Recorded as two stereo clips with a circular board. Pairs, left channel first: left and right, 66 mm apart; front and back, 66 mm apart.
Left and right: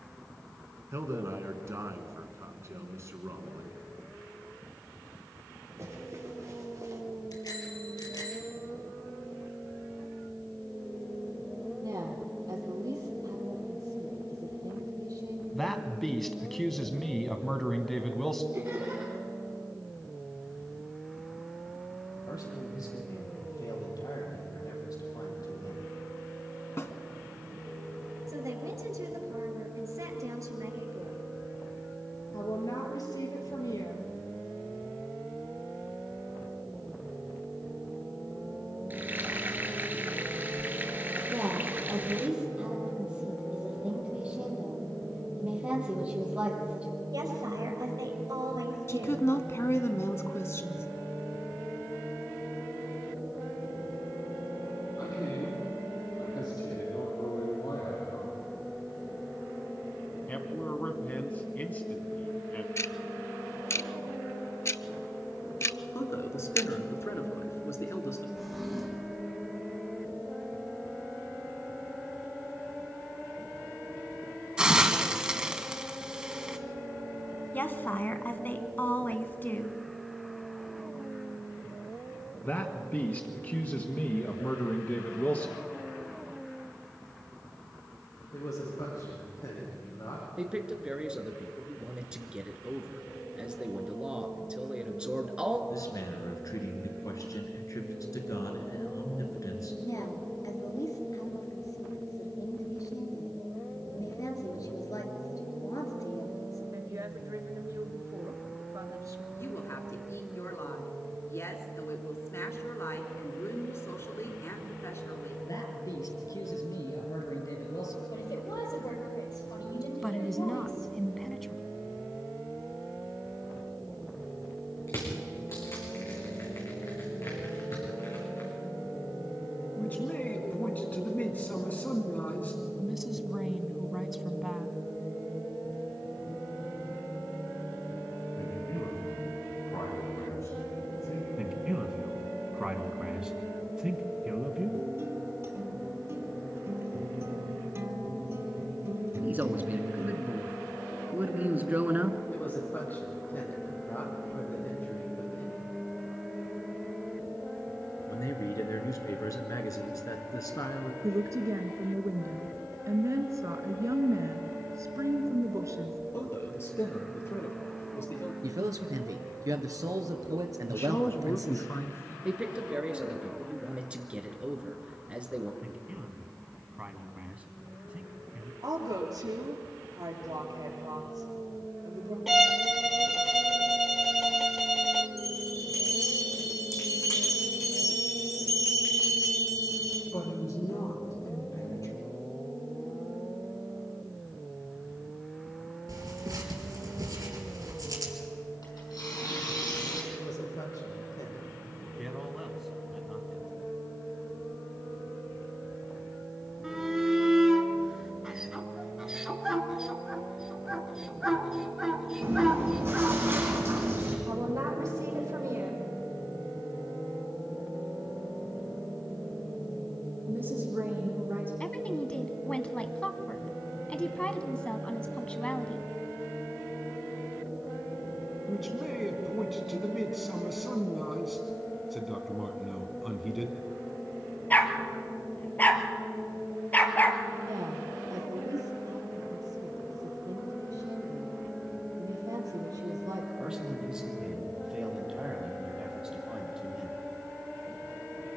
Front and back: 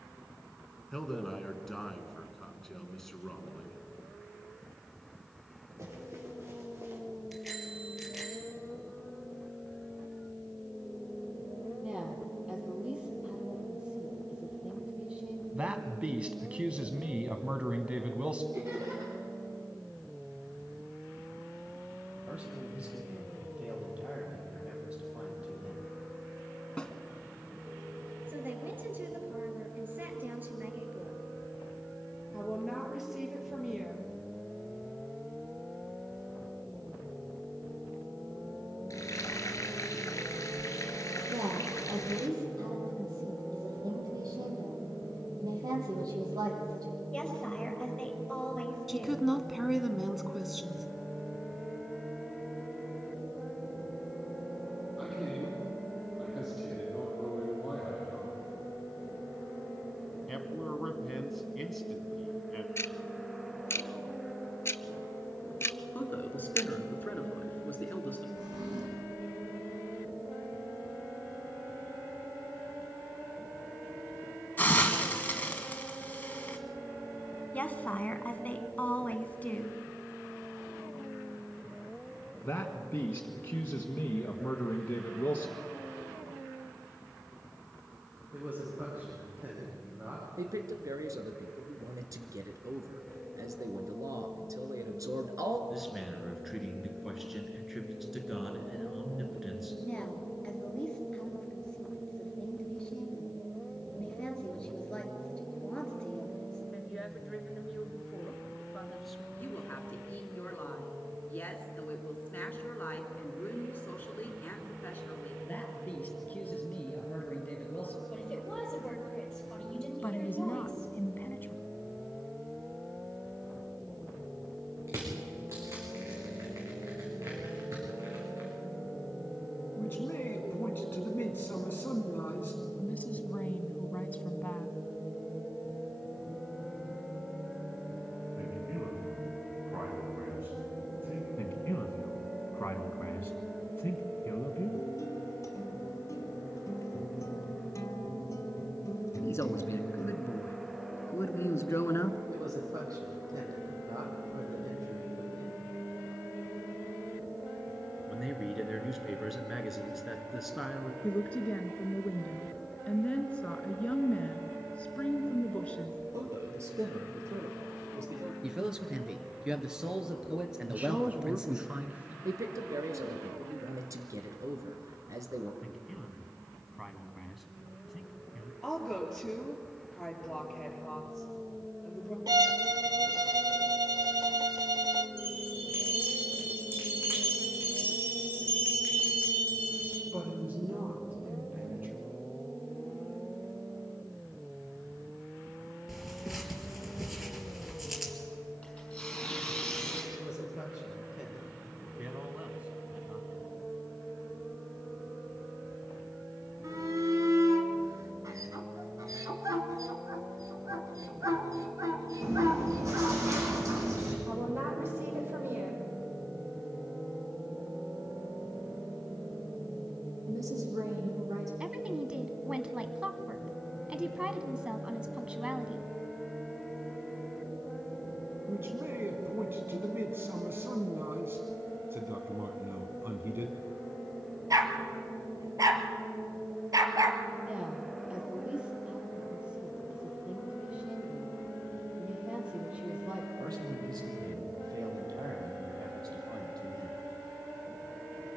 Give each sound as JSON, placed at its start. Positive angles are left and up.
{"t": 0.9, "sound": "a man speaking", "azimuth_deg": -80, "distance_m": 2.5}
{"t": 5.8, "sound": "running footsteps", "azimuth_deg": -135, "distance_m": 6.0}
{"t": 7.3, "sound": "a bicycle bell", "azimuth_deg": 90, "distance_m": 3.0}
{"t": 11.8, "sound": "a woman speaking", "azimuth_deg": -105, "distance_m": 5.5}
{"t": 15.5, "sound": "a man speaking", "azimuth_deg": 165, "distance_m": 1.3}
{"t": 18.5, "sound": "laughter", "azimuth_deg": -135, "distance_m": 5.0}
{"t": 22.3, "sound": "a man speaking", "azimuth_deg": 110, "distance_m": 7.5}
{"t": 26.8, "sound": "a snare drum", "azimuth_deg": 70, "distance_m": 1.3}
{"t": 28.3, "sound": "a woman speaking", "azimuth_deg": -120, "distance_m": 3.5}
{"t": 32.3, "sound": "a woman speaking", "azimuth_deg": 95, "distance_m": 5.0}
{"t": 38.9, "sound": "frying", "azimuth_deg": -35, "distance_m": 1.7}
{"t": 41.3, "sound": "a woman speaking", "azimuth_deg": -160, "distance_m": 5.5}
{"t": 47.1, "sound": "a woman speaking", "azimuth_deg": -80, "distance_m": 5.5}
{"t": 48.9, "sound": "a woman speaking", "azimuth_deg": 95, "distance_m": 1.4}
{"t": 55.0, "sound": "a man speaking", "azimuth_deg": 90, "distance_m": 7.0}
{"t": 60.3, "sound": "a man speaking", "azimuth_deg": 85, "distance_m": 1.5}
{"t": 62.8, "sound": "ticking", "azimuth_deg": 45, "distance_m": 0.5}
{"t": 66.0, "sound": "a man speaking", "azimuth_deg": 55, "distance_m": 2.5}
{"t": 68.4, "sound": "a drawer", "azimuth_deg": 180, "distance_m": 4.5}
{"t": 74.6, "sound": "a hiss", "azimuth_deg": -25, "distance_m": 1.8}
{"t": 77.5, "sound": "a woman speaking", "azimuth_deg": 50, "distance_m": 1.5}
{"t": 82.4, "sound": "a man speaking", "azimuth_deg": 45, "distance_m": 1.7}
{"t": 88.3, "sound": "a man speaking", "azimuth_deg": 120, "distance_m": 8.0}
{"t": 90.4, "sound": "a man speaking", "azimuth_deg": -165, "distance_m": 2.0}
{"t": 95.7, "sound": "a man speaking", "azimuth_deg": 95, "distance_m": 3.0}
{"t": 99.8, "sound": "a woman speaking", "azimuth_deg": 75, "distance_m": 3.5}
{"t": 106.7, "sound": "a woman speaking", "azimuth_deg": -90, "distance_m": 1.9}
{"t": 109.3, "sound": "a woman speaking", "azimuth_deg": 60, "distance_m": 2.5}
{"t": 115.4, "sound": "a man speaking", "azimuth_deg": 65, "distance_m": 4.0}
{"t": 118.1, "sound": "a woman speaking", "azimuth_deg": 80, "distance_m": 6.0}
{"t": 120.0, "sound": "a woman speaking", "azimuth_deg": 10, "distance_m": 1.2}
{"t": 124.9, "sound": "crushing", "azimuth_deg": 135, "distance_m": 7.0}
{"t": 129.8, "sound": "a man speaking", "azimuth_deg": 45, "distance_m": 2.0}
{"t": 132.8, "sound": "a woman speaking", "azimuth_deg": -10, "distance_m": 1.2}
{"t": 138.4, "sound": "a man speaking", "azimuth_deg": 120, "distance_m": 10.0}
{"t": 141.4, "sound": "a man speaking", "azimuth_deg": -25, "distance_m": 1.5}
{"t": 144.7, "sound": "a guitar", "azimuth_deg": -40, "distance_m": 1.8}
{"t": 149.2, "sound": "a man speaking", "azimuth_deg": -35, "distance_m": 1.6}
{"t": 152.3, "sound": "a man speaking", "azimuth_deg": 150, "distance_m": 6.5}
{"t": 158.1, "sound": "a man speaking", "azimuth_deg": 95, "distance_m": 2.0}
{"t": 161.0, "sound": "a woman speaking", "azimuth_deg": -70, "distance_m": 2.0}
{"t": 166.1, "sound": "a man speaking", "azimuth_deg": 140, "distance_m": 4.0}
{"t": 168.4, "sound": "a man speaking", "azimuth_deg": -100, "distance_m": 2.5}
{"t": 170.7, "sound": "a man speaking", "azimuth_deg": 120, "distance_m": 2.0}
{"t": 172.2, "sound": "a man speaking", "azimuth_deg": -160, "distance_m": 2.5}
{"t": 175.6, "sound": "a man speaking", "azimuth_deg": -90, "distance_m": 1.6}
{"t": 178.6, "sound": "a woman speaking", "azimuth_deg": -85, "distance_m": 5.0}
{"t": 182.3, "sound": "a violin", "azimuth_deg": -175, "distance_m": 1.0}
{"t": 185.2, "sound": "a bell", "azimuth_deg": 125, "distance_m": 5.0}
{"t": 190.1, "sound": "a woman speaking", "azimuth_deg": 120, "distance_m": 5.0}
{"t": 195.9, "sound": "tearing paper", "azimuth_deg": -95, "distance_m": 4.0}
{"t": 198.6, "sound": "tearing paper", "azimuth_deg": 75, "distance_m": 5.5}
{"t": 200.1, "sound": "a man speaking", "azimuth_deg": 100, "distance_m": 5.0}
{"t": 201.8, "sound": "a man speaking", "azimuth_deg": -170, "distance_m": 1.6}
{"t": 206.6, "sound": "a shout", "azimuth_deg": -170, "distance_m": 2.5}
{"t": 212.2, "sound": "chewing", "azimuth_deg": -145, "distance_m": 7.0}
{"t": 214.2, "sound": "a woman speaking", "azimuth_deg": -125, "distance_m": 8.0}
{"t": 220.3, "sound": "a woman speaking", "azimuth_deg": -150, "distance_m": 7.5}
{"t": 221.6, "sound": "a woman speaking", "azimuth_deg": 130, "distance_m": 1.2}
{"t": 228.5, "sound": "a man speaking", "azimuth_deg": 180, "distance_m": 1.5}
{"t": 234.5, "sound": "a dog barking", "azimuth_deg": 155, "distance_m": 1.6}
{"t": 237.4, "sound": "a woman speaking", "azimuth_deg": -110, "distance_m": 4.5}
{"t": 243.4, "sound": "a man speaking", "azimuth_deg": -170, "distance_m": 6.0}